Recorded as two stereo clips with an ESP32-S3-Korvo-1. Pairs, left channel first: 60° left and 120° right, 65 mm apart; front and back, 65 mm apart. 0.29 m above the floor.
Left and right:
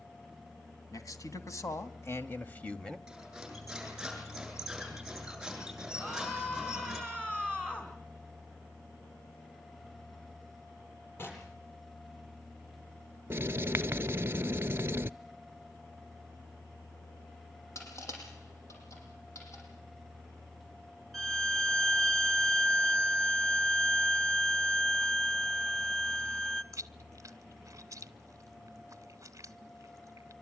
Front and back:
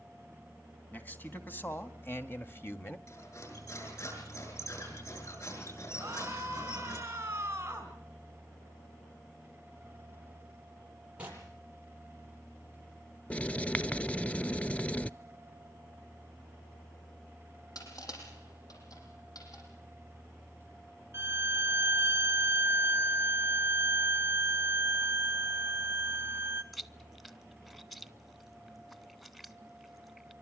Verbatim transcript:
next to the kasal, and in a few minutes.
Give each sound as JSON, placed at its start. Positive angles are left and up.
{"t": 0.9, "sound": "a man speaking", "azimuth_deg": 60, "distance_m": 2.5}
{"t": 3.1, "sound": "cutlery clinking", "azimuth_deg": -40, "distance_m": 9.0}
{"t": 6.0, "sound": "a scream", "azimuth_deg": 130, "distance_m": 3.0}
{"t": 11.2, "sound": "knocking", "azimuth_deg": 110, "distance_m": 8.0}
{"t": 13.3, "sound": "writing", "azimuth_deg": -70, "distance_m": 0.6}
{"t": 17.8, "sound": "crushing", "azimuth_deg": 20, "distance_m": 8.5}
{"t": 21.1, "sound": "a violin", "azimuth_deg": 150, "distance_m": 1.5}
{"t": 26.7, "sound": "chewing", "azimuth_deg": -90, "distance_m": 0.6}